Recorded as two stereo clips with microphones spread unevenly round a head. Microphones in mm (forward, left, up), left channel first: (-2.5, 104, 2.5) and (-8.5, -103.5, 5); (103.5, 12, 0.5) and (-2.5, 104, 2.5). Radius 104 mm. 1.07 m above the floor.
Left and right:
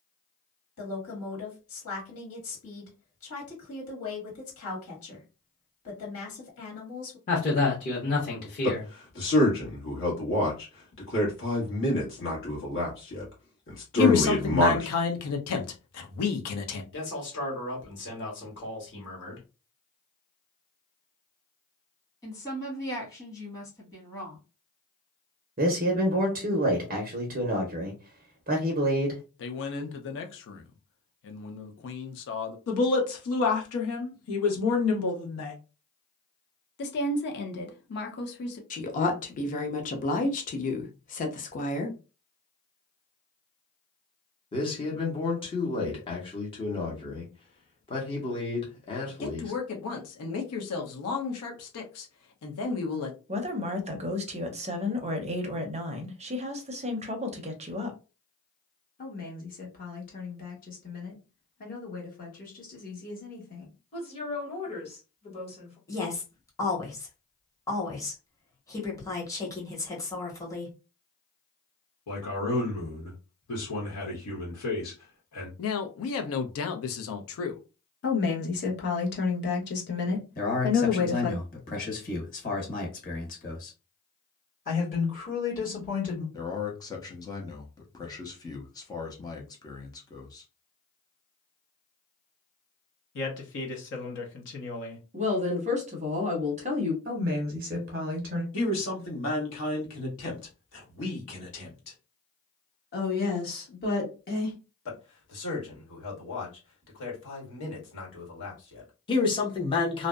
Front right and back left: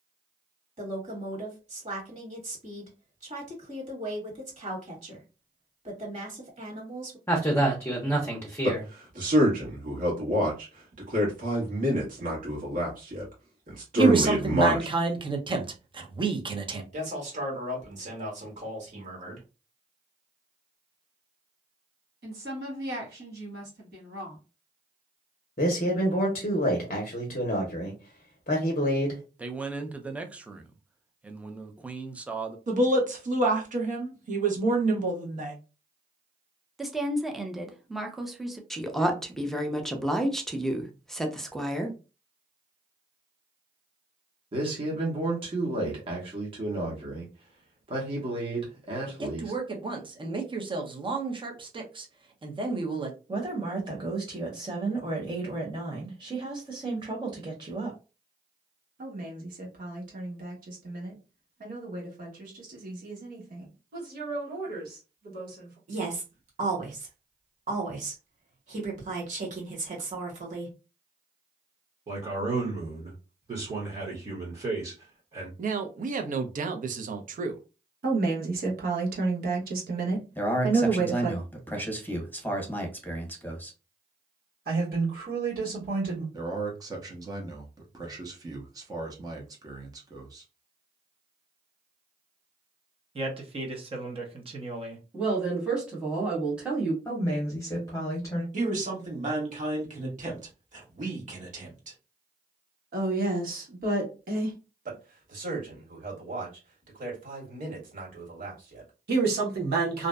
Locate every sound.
0.8 s a woman speaking: 105° left, 1.6 m
7.3 s a man speaking: 35° left, 0.7 m
8.6 s a man speaking: 120° left, 1.3 m
14.0 s a man speaking: 85° left, 0.7 m
16.9 s a man speaking: 115° left, 1.5 m
22.2 s a woman speaking: 165° left, 1.3 m
25.6 s a man speaking: 55° right, 0.5 m
29.4 s a man speaking: 60° left, 0.6 m
32.7 s a woman speaking: 110° left, 1.0 m
36.8 s a woman speaking: 50° left, 0.7 m
38.7 s a woman speaking: 45° left, 0.7 m
44.5 s a man speaking: 135° left, 0.9 m
49.2 s a woman speaking: 85° left, 0.8 m
53.3 s a woman speaking: 150° right, 0.6 m
59.0 s a woman speaking: 135° left, 1.3 m
63.9 s a woman speaking: 150° left, 1.4 m
65.9 s a woman speaking: 160° left, 1.1 m
72.1 s a man speaking: 90° left, 1.0 m
75.6 s a man speaking: 110° left, 0.6 m
78.0 s a woman speaking: 130° left, 1.0 m
80.3 s a man speaking: 35° left, 1.1 m
84.7 s a woman speaking: 140° left, 1.5 m
86.3 s a man speaking: 135° left, 0.6 m
93.2 s a man speaking: 100° left, 0.9 m
95.1 s a woman speaking: 140° right, 0.8 m
97.0 s a woman speaking: 100° right, 0.9 m
98.5 s a man speaking: 110° left, 1.3 m
102.9 s a woman speaking: 135° left, 1.3 m
104.8 s a man speaking: 115° left, 1.6 m
109.1 s a man speaking: 155° left, 0.9 m